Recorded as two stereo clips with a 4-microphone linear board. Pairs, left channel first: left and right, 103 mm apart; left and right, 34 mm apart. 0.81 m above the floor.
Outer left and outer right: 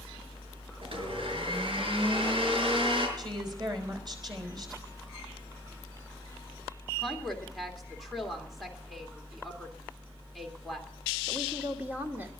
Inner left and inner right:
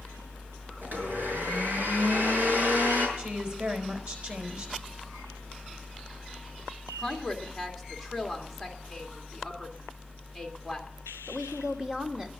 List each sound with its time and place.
0.8 s a blender: 65° right (ahead or behind), 6 m
3.2 s a woman speaking: 45° right (ahead or behind), 4 m
7.0 s a woman speaking: centre (ahead or behind), 2.5 m
11.3 s a woman speaking: 15° right (ahead or behind), 2 m